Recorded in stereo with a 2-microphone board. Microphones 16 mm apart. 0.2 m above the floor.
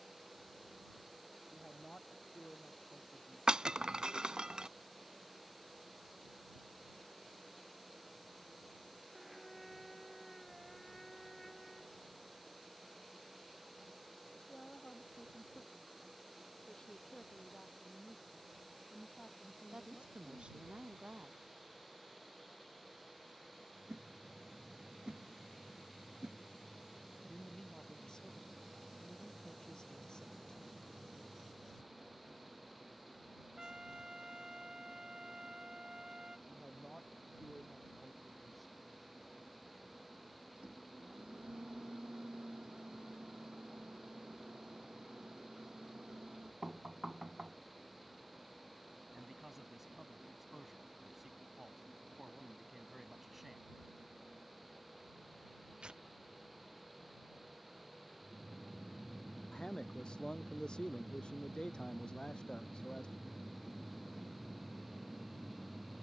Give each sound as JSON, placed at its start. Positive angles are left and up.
{"t": 1.5, "sound": "a man speaking", "side_deg": 35}
{"t": 3.5, "sound": "breaking glass", "side_deg": -50}
{"t": 9.1, "sound": "a trumpet", "side_deg": 10}
{"t": 14.3, "sound": "a woman speaking", "side_deg": 50}
{"t": 19.7, "sound": "a woman speaking", "side_deg": -75}
{"t": 23.9, "sound": "a whoosh", "side_deg": -60}
{"t": 27.2, "sound": "a woman speaking", "side_deg": 45}
{"t": 33.6, "sound": "a trumpet", "side_deg": -50}
{"t": 36.5, "sound": "a man speaking", "side_deg": 5}
{"t": 40.6, "sound": "a microwave", "side_deg": -75}
{"t": 46.6, "sound": "knocking", "side_deg": -40}
{"t": 49.1, "sound": "a man speaking", "side_deg": -15}
{"t": 55.8, "sound": "tearing paper", "side_deg": -65}
{"t": 59.5, "sound": "a man speaking", "side_deg": 50}